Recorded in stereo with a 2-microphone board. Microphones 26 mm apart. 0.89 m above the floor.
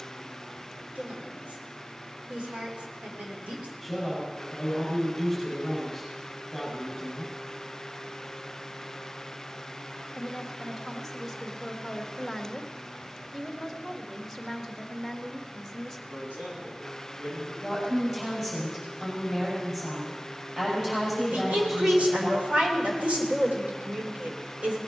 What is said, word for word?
Shut up. Now you're all being reduced to the ranks. God damn it, Tina. Eminent anatomously skillful, powerful landed, he would most probably have surmounted the unmanly weakness in this. For example, Rodney Townsend on the American side advertised the, the increase and refinement of this ability to communicate is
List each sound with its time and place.
0.9 s a woman speaking: 60° right (ahead or behind), 3.5 m
3.8 s a man speaking: 5° right (ahead or behind), 4.5 m
10.2 s a woman speaking: 5° right (ahead or behind), 1.8 m
16.1 s a man speaking: 85° right, 8 m
17.6 s a woman speaking: 15° right (ahead or behind), 5.5 m
21.3 s a woman speaking: 60° right (ahead or behind), 3.5 m